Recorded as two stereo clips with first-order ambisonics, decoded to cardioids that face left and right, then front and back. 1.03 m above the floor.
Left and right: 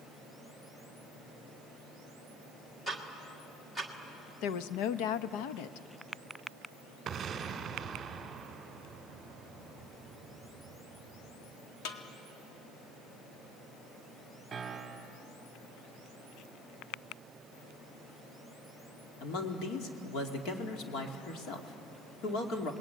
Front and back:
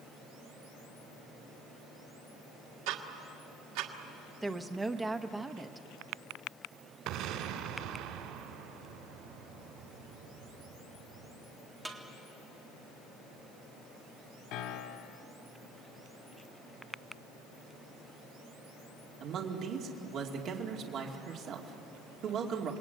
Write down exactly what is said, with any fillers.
There was no doubt about it. Among these was the governor's wife herself, who welcomed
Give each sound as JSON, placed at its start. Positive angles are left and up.
{"t": 2.9, "sound": "ticking", "azimuth_deg": 175, "distance_m": 1.8}
{"t": 4.4, "sound": "a woman speaking", "azimuth_deg": 100, "distance_m": 0.9}
{"t": 7.1, "sound": "an explosion", "azimuth_deg": -150, "distance_m": 1.7}
{"t": 11.8, "sound": "a snare drum", "azimuth_deg": 100, "distance_m": 1.7}
{"t": 14.5, "sound": "a piano", "azimuth_deg": -20, "distance_m": 1.3}
{"t": 19.2, "sound": "a man speaking", "azimuth_deg": 130, "distance_m": 2.5}